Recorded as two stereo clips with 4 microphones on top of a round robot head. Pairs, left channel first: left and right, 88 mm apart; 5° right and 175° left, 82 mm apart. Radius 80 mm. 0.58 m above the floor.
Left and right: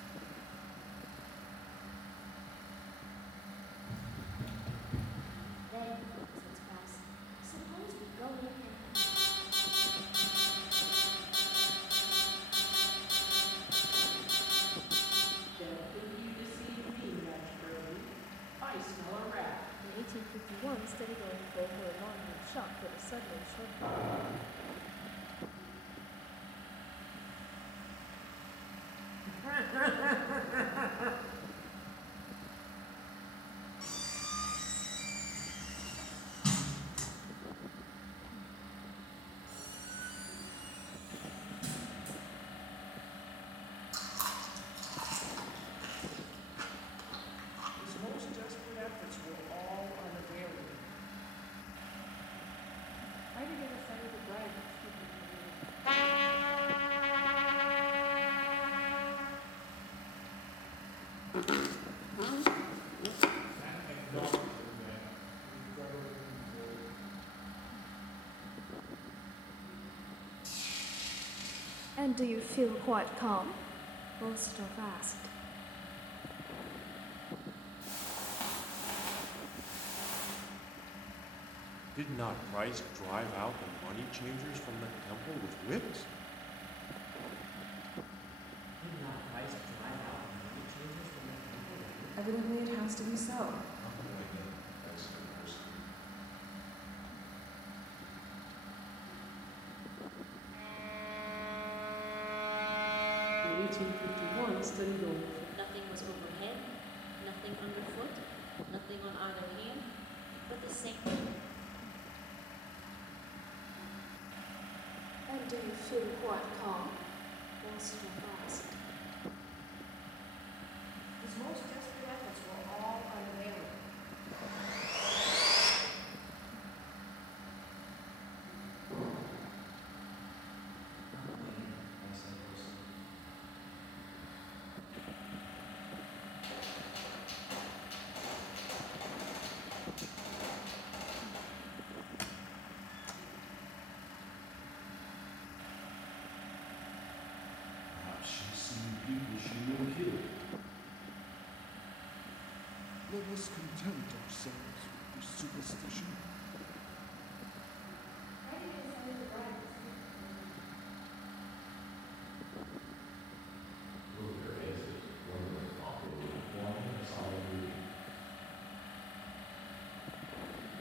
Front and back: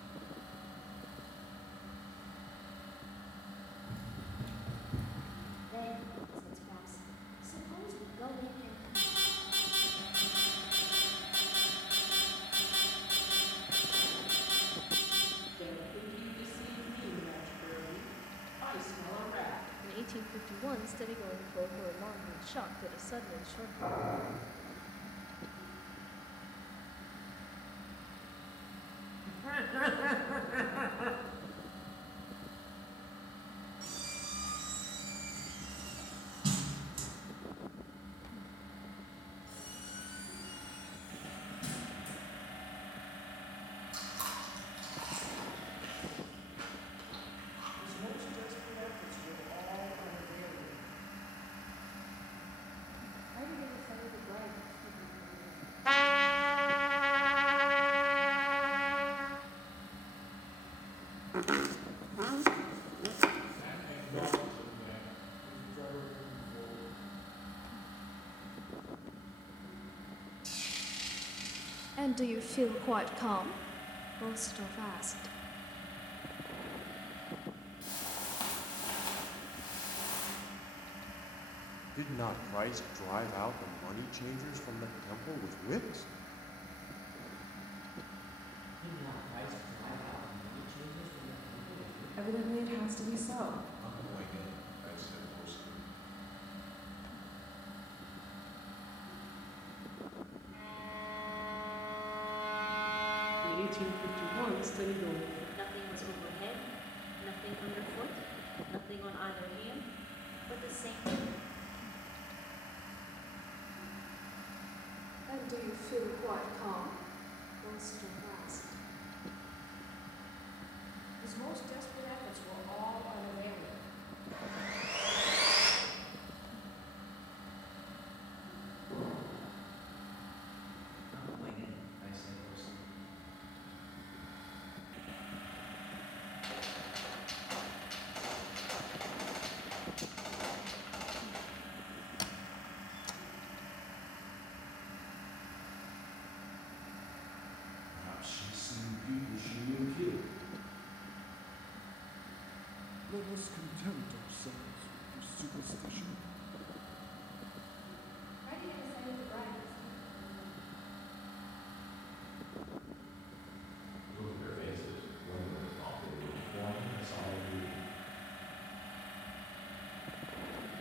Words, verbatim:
Then, said Scraps, suppose we go in and... Don't think you deceived me much, Birdie. I smell a rat. In eighteen fifty-one, steady-going folk were alarmed and shocked at a sudden and sharp burn. And do you feel quite calm? Rostov asked. Did not Christ drive out the money changers from the temple with whips? Did not Christ drive out the money changers from the temple with whips? Evidently it has to be so. I'm going in, I said mostly. In eighteen fifty-one, steady going. Nothing was overhead, nothing underfoot, nothing on either hand, but the same thing. And do you feel quite calm? Rostov asked. His most desperate efforts were all unavailing. I'm going in, I said hoarsely. Let us content ourselves with this superstition. Look at their faces, one of them is awkwardly, one is solidly.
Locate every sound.
3.8 s running footsteps: 165° left, 2 m; by 5.6 s 5° right, 0.8 m
5.7 s a woman speaking: 50° right, 2 m
8.9 s an alarm: 115° left, 3.5 m
15.6 s a woman speaking: 20° right, 3.5 m
19.8 s a woman speaking: 75° left, 0.8 m
23.8 s boiling: 55° left, 4.5 m
29.3 s laughter: 105° right, 1.4 m
33.8 s a squeak: 170° left, 0.7 m
39.5 s a squeak: 45° right, 1.5 m
43.9 s chewing: 145° right, 2.0 m
47.8 s a woman speaking: 170° left, 3 m
53.4 s a woman speaking: 170° left, 1.0 m
55.9 s a trumpet: 80° left, 0.5 m
61.3 s chopping: 115° left, 0.5 m
63.6 s a man speaking: 20° left, 5.5 m
70.4 s frying: 75° left, 3 m
72.0 s a woman speaking: 95° right, 0.6 m
77.8 s a whoosh: 25° left, 2.5 m
82.0 s a man speaking: 5° left, 0.8 m
88.8 s a man speaking: 140° right, 5.5 m
92.2 s a woman speaking: 125° right, 1.8 m
93.8 s a man speaking: 115° left, 3.5 m
100.5 s a violin: 135° right, 2.5 m
103.4 s a woman speaking: 110° right, 1.3 m
105.5 s a woman speaking: 75° right, 1.3 m
111.0 s a thud: 50° left, 5 m
115.3 s a woman speaking: 130° right, 1.6 m
121.2 s a woman speaking: 15° left, 2.5 m
124.3 s sawing: 110° left, 4 m
128.9 s an explosion: 20° right, 4 m
131.1 s a man speaking: 100° left, 4 m
136.4 s a gunshot: 75° left, 1.5 m
142.2 s a squeak: 25° left, 0.6 m
147.9 s a man speaking: 160° left, 6 m
153.1 s a man speaking: 155° left, 0.9 m
158.4 s a woman speaking: 40° left, 4 m
164.1 s a man speaking: 15° left, 5 m